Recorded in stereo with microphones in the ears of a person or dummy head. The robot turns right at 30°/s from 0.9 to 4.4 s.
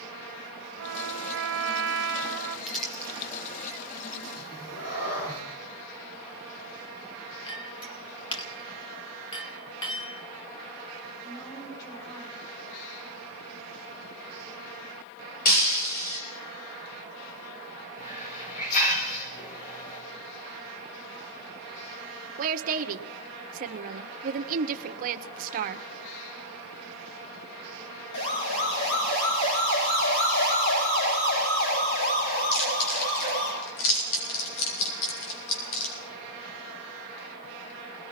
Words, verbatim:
Where's Davy? Said Marilla, with an indifferent glance at the star.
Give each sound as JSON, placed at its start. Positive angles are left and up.
{"t": 0.8, "sound": "a trumpet", "azimuth_deg": -115, "distance_m": 1.6}
{"t": 2.7, "sound": "crumpling", "side_deg": -5, "distance_m": 3.5}
{"t": 4.3, "sound": "a cat meowing", "side_deg": 50, "distance_m": 8.0}
{"t": 7.5, "sound": "a clink", "side_deg": 20, "distance_m": 2.5}
{"t": 11.2, "sound": "a woman speaking", "side_deg": 15, "distance_m": 6.5}
{"t": 15.4, "sound": "breaking glass", "side_deg": 50, "distance_m": 3.5}
{"t": 18.0, "sound": "a hiss", "side_deg": 45, "distance_m": 6.0}
{"t": 22.4, "sound": "a woman speaking", "side_deg": -50, "distance_m": 1.4}
{"t": 28.1, "sound": "a siren", "side_deg": 75, "distance_m": 8.5}
{"t": 32.5, "sound": "chewing", "side_deg": 75, "distance_m": 7.0}